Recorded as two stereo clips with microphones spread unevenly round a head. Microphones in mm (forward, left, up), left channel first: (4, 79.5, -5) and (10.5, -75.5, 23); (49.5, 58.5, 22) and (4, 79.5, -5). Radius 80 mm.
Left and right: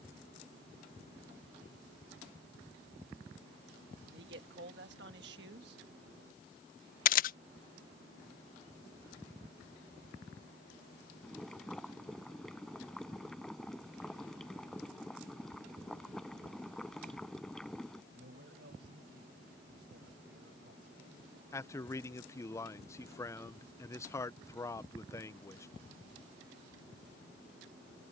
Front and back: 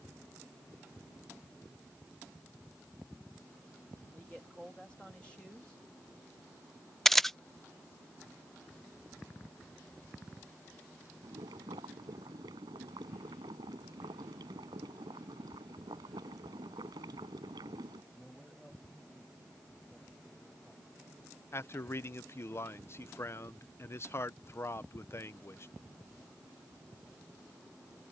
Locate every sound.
4.1 s a man speaking: 115° right
7.0 s a camera shutter: 50° left
11.2 s boiling: 175° right
18.1 s a man speaking: 110° right
21.5 s a man speaking: 25° left